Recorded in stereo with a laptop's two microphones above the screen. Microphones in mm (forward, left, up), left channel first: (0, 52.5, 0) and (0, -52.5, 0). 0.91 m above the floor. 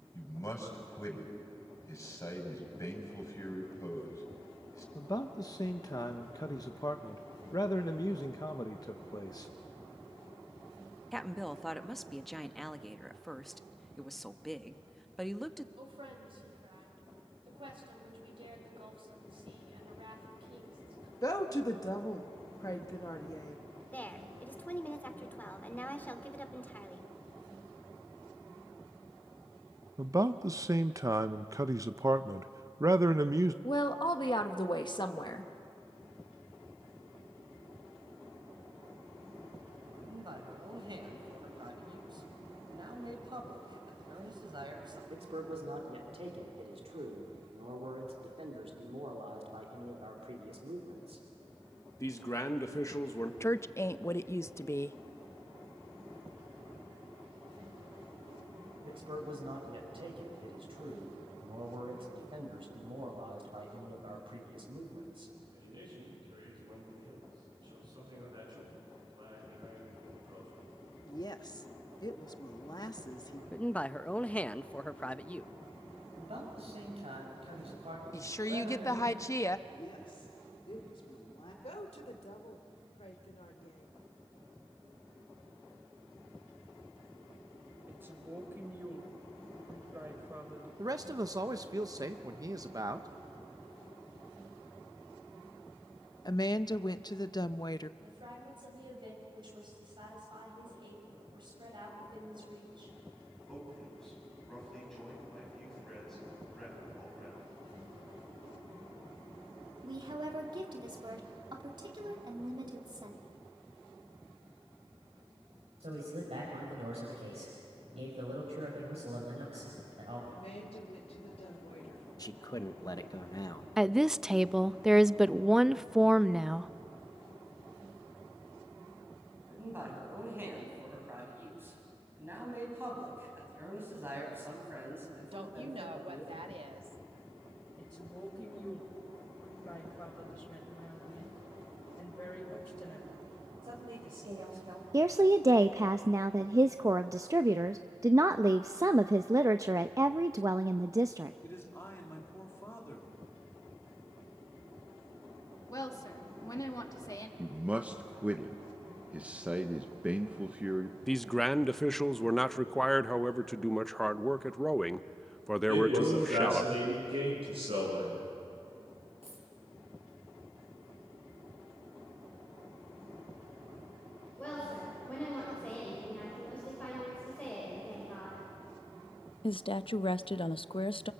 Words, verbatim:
You must quit it. His sight is baneful for your repose. About the same time in Cuddy's apartment, rather an amusing comedy took place. Captain Bill thought it must be a giant alligator at first. It was so big, but he looked at... Oh, friends, the quest on which we dared the gulfs of the sea and the wrath of kings is... Bow to the devil, cried Thénardier. There, it is twenty minutes after twelve, and now I shall give it up entirely. About the same time in Cuddy's apartment, rather an amusing... Well, I'll be out of the way somewhere. Was not yet taken, it is true, nor were its defenders demoralized by any of our previous movements. These grand officials were... Church ain't what it used to be. Vicksburg was not yet taken, it is true, nor were its defenders demoralized by any of our previous movements. Yes. It was molasses he written by her own hand for her private use. About the same time, be sure you get the high chia. Yes, it was molasses. Go to the devil, cried Thénardier. It's walking you, cried Father. The rest of us always feel safe when he is about. Amanda went to the dumbwaiter. However, give to this word a particular and limited sense. So he slid back on the doors of the case, gave the little chirruping whistle of Linux, that all... She couldn't let it go now. At this table, there is but one form now. Written by her own hand for her private use, now made public at the earnest desire of some friends. Don't you know what that is? It's walking you. And very much to know. Suddenly the scales fell. Scarcely a day passed now that his corps of distributors did not leave some of his literature at every dwelling in the district. It is I and my poor father. Well, sir, when I want to say anything. You must quit it. His sight is baneful fury. These grand officials were not required, however, to do much hard work at rowing, for there it were two shallow. Game to sell. His statue rested on a square stone.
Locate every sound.
0.1 s a man speaking: 30° left (ahead or behind), 5.5 m
5.0 s a man speaking: 35° left (ahead or behind), 0.8 m
11.1 s a woman speaking: centre (ahead or behind), 1.1 m
15.8 s a woman speaking: 60° right (ahead or behind), 6 m
21.2 s a woman speaking: 35° left (ahead or behind), 1.0 m
23.9 s a woman speaking: 15° left (ahead or behind), 2 m
30.0 s a man speaking: 35° right (ahead or behind), 0.6 m
33.6 s a woman speaking: 45° left (ahead or behind), 1.0 m
40.0 s a man speaking: 45° right (ahead or behind), 4.5 m
45.1 s a man speaking: 75° right (ahead or behind), 3 m
52.0 s a man speaking: 30° left (ahead or behind), 1.2 m
53.4 s a woman speaking: 25° left (ahead or behind), 0.7 m
58.9 s a man speaking: 60° right (ahead or behind), 5.5 m
65.5 s a man speaking: 45° right (ahead or behind), 9 m
71.1 s a woman speaking: 40° left (ahead or behind), 1.4 m
73.5 s a man speaking: 10° left (ahead or behind), 0.5 m
76.2 s a man speaking: 70° right (ahead or behind), 6.5 m
78.1 s a woman speaking: 30° left (ahead or behind), 0.9 m
79.7 s a woman speaking: 55° left (ahead or behind), 3 m
81.6 s a woman speaking: 85° left, 2.5 m
87.9 s a woman speaking: 20° right (ahead or behind), 4 m
90.8 s a man speaking: 35° right (ahead or behind), 0.6 m
96.2 s a woman speaking: 40° left (ahead or behind), 0.5 m
98.0 s a woman speaking: 50° right (ahead or behind), 6.5 m
103.5 s a man speaking: 5° left (ahead or behind), 7.5 m
109.8 s a woman speaking: 45° right (ahead or behind), 2.5 m
115.8 s a man speaking: 85° right, 5 m
120.3 s a woman speaking: 85° left, 3 m
122.2 s a man speaking: 35° left (ahead or behind), 1.0 m
123.8 s a woman speaking: 5° right (ahead or behind), 0.5 m
129.5 s a man speaking: 20° right (ahead or behind), 5 m
135.3 s a woman speaking: 65° right (ahead or behind), 1.8 m
137.8 s a woman speaking: 25° left (ahead or behind), 4.5 m
143.6 s a woman speaking: 55° right (ahead or behind), 3.5 m
144.9 s a woman speaking: 30° right (ahead or behind), 0.5 m
151.4 s a man speaking: 25° left (ahead or behind), 2.5 m
155.7 s a woman speaking: 35° left (ahead or behind), 2 m
157.4 s a man speaking: 15° right (ahead or behind), 0.9 m
161.1 s a man speaking: 5° left (ahead or behind), 0.6 m
165.7 s a man speaking: 65° right (ahead or behind), 9.5 m
169.2 s a dropped coin: 75° right (ahead or behind), 5 m
174.4 s a woman speaking: 15° left (ahead or behind), 4.5 m
179.4 s a woman speaking: 55° left (ahead or behind), 0.6 m